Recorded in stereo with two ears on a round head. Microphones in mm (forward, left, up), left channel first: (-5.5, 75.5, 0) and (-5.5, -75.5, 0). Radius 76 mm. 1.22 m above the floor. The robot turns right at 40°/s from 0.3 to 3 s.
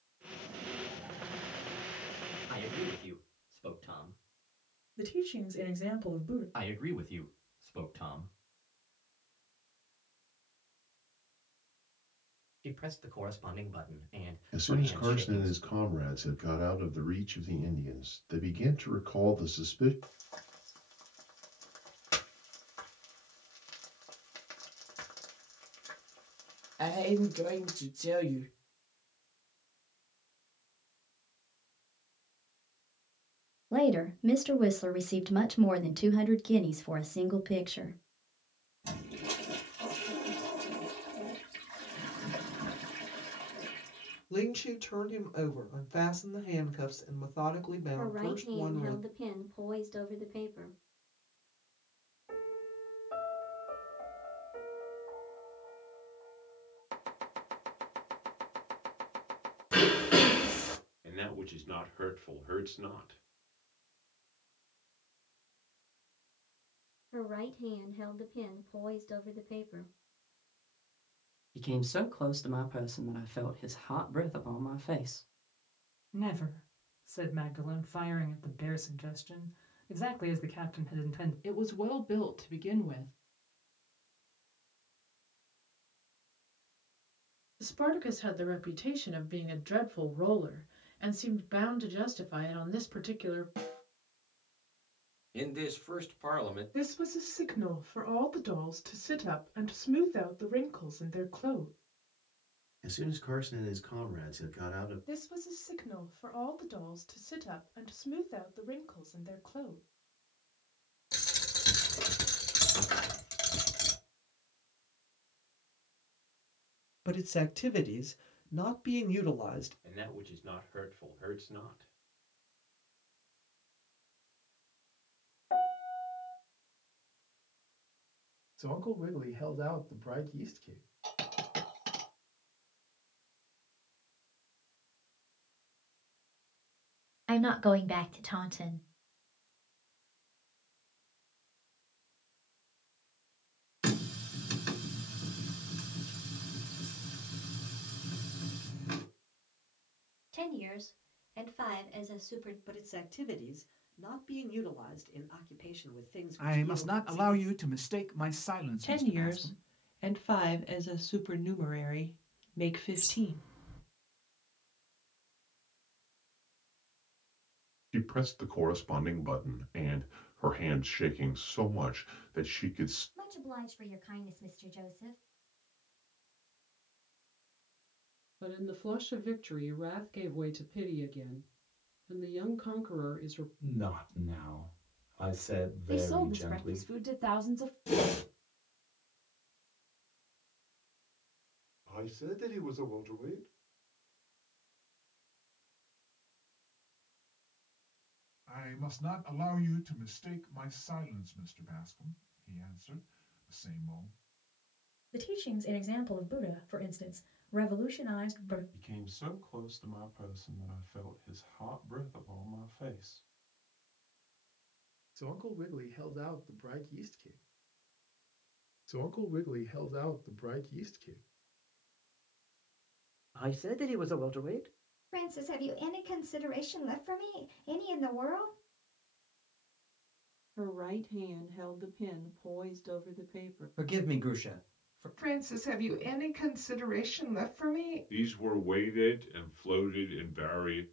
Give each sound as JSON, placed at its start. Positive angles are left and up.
{"t": 2.5, "sound": "a man speaking", "side_deg": -55, "distance_m": 1.0}
{"t": 5.0, "sound": "a woman speaking", "side_deg": -55, "distance_m": 1.0}
{"t": 6.5, "sound": "a man speaking", "side_deg": -15, "distance_m": 1.6}
{"t": 12.6, "sound": "a man speaking", "side_deg": -45, "distance_m": 1.1}
{"t": 14.5, "sound": "a man speaking", "side_deg": -40, "distance_m": 1.0}
{"t": 20.0, "sound": "frying", "side_deg": 20, "distance_m": 0.8}
{"t": 26.8, "sound": "a man speaking", "side_deg": -20, "distance_m": 0.8}
{"t": 33.7, "sound": "a woman speaking", "side_deg": 0, "distance_m": 0.6}
{"t": 38.8, "sound": "a toilet flushing", "side_deg": -35, "distance_m": 1.5}
{"t": 44.3, "sound": "a woman speaking", "side_deg": 40, "distance_m": 0.9}
{"t": 48.0, "sound": "a woman speaking", "side_deg": -5, "distance_m": 1.3}
{"t": 52.3, "sound": "a piano", "side_deg": -5, "distance_m": 1.6}
{"t": 56.9, "sound": "chopping", "side_deg": -40, "distance_m": 0.6}
{"t": 59.7, "sound": "throat clearing", "side_deg": 5, "distance_m": 0.7}
{"t": 61.0, "sound": "a man speaking", "side_deg": -50, "distance_m": 1.1}
{"t": 67.1, "sound": "a woman speaking", "side_deg": 75, "distance_m": 0.5}
{"t": 71.5, "sound": "a man speaking", "side_deg": 0, "distance_m": 1.0}
{"t": 76.1, "sound": "a woman speaking", "side_deg": 15, "distance_m": 1.0}
{"t": 81.4, "sound": "a woman speaking", "side_deg": 45, "distance_m": 0.6}
{"t": 87.6, "sound": "a woman speaking", "side_deg": -65, "distance_m": 1.3}
{"t": 93.5, "sound": "a snare drum", "side_deg": -60, "distance_m": 0.8}
{"t": 95.3, "sound": "a man speaking", "side_deg": -10, "distance_m": 1.3}
{"t": 96.7, "sound": "a woman speaking", "side_deg": -60, "distance_m": 1.3}
{"t": 102.8, "sound": "a man speaking", "side_deg": -55, "distance_m": 1.0}
{"t": 105.1, "sound": "a woman speaking", "side_deg": 25, "distance_m": 0.7}
{"t": 111.1, "sound": "a dropped coin", "side_deg": 25, "distance_m": 0.8}
{"t": 117.0, "sound": "a man speaking", "side_deg": 40, "distance_m": 0.5}
{"t": 119.8, "sound": "a man speaking", "side_deg": -55, "distance_m": 1.1}
{"t": 125.5, "sound": "a piano", "side_deg": 40, "distance_m": 0.7}
{"t": 128.6, "sound": "a man speaking", "side_deg": -30, "distance_m": 1.3}
{"t": 131.0, "sound": "a dropped coin", "side_deg": -50, "distance_m": 1.6}
{"t": 137.3, "sound": "a woman speaking", "side_deg": -5, "distance_m": 0.6}
{"t": 143.8, "sound": "a running tap", "side_deg": -55, "distance_m": 1.4}
{"t": 150.3, "sound": "a woman speaking", "side_deg": -45, "distance_m": 1.2}
{"t": 152.7, "sound": "a man speaking", "side_deg": 40, "distance_m": 0.9}
{"t": 156.4, "sound": "a man speaking", "side_deg": 0, "distance_m": 0.5}
{"t": 158.8, "sound": "a woman speaking", "side_deg": 35, "distance_m": 0.5}
{"t": 162.9, "sound": "a bird", "side_deg": -15, "distance_m": 1.2}
{"t": 167.9, "sound": "a man speaking", "side_deg": -5, "distance_m": 0.8}
{"t": 173.2, "sound": "a woman speaking", "side_deg": -10, "distance_m": 1.7}
{"t": 178.4, "sound": "a woman speaking", "side_deg": -30, "distance_m": 0.6}
{"t": 183.6, "sound": "a man speaking", "side_deg": -40, "distance_m": 1.3}
{"t": 185.9, "sound": "a woman speaking", "side_deg": -80, "distance_m": 0.6}
{"t": 187.9, "sound": "a whoosh", "side_deg": 40, "distance_m": 0.7}
{"t": 191.9, "sound": "a man speaking", "side_deg": -50, "distance_m": 1.2}
{"t": 198.5, "sound": "a man speaking", "side_deg": -10, "distance_m": 1.5}
{"t": 205.1, "sound": "a woman speaking", "side_deg": 50, "distance_m": 1.1}
{"t": 208.7, "sound": "a man speaking", "side_deg": -10, "distance_m": 1.7}
{"t": 215.2, "sound": "a man speaking", "side_deg": -55, "distance_m": 0.6}
{"t": 218.9, "sound": "a man speaking", "side_deg": 65, "distance_m": 0.5}
{"t": 223.3, "sound": "a man speaking", "side_deg": -10, "distance_m": 0.5}
{"t": 225.1, "sound": "a woman speaking", "side_deg": 25, "distance_m": 0.7}
{"t": 230.6, "sound": "a woman speaking", "side_deg": -25, "distance_m": 0.8}
{"t": 233.8, "sound": "a man speaking", "side_deg": -25, "distance_m": 0.8}
{"t": 235.2, "sound": "a woman speaking", "side_deg": -5, "distance_m": 1.6}
{"t": 238.1, "sound": "a man speaking", "side_deg": 45, "distance_m": 0.8}